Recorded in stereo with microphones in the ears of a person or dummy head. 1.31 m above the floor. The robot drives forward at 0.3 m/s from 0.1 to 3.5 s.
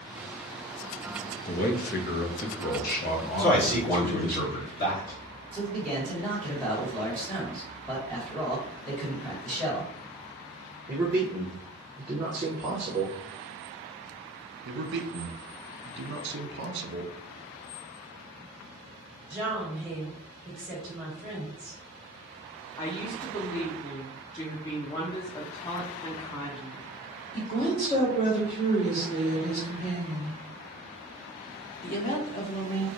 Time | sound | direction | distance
1.4 | a man speaking | 45° left (ahead or behind) | 0.7 m
3.4 | a man speaking | 60° left (ahead or behind) | 1.3 m
5.5 | a man speaking | 5° left (ahead or behind) | 1.6 m
10.9 | a man speaking | 20° right (ahead or behind) | 1.0 m
14.7 | a man speaking | 55° right (ahead or behind) | 0.7 m
19.3 | a woman speaking | 10° right (ahead or behind) | 1.9 m
22.8 | a woman speaking | 20° left (ahead or behind) | 0.6 m
27.3 | a woman speaking | 30° left (ahead or behind) | 1.4 m
31.8 | a woman speaking | 40° left (ahead or behind) | 0.9 m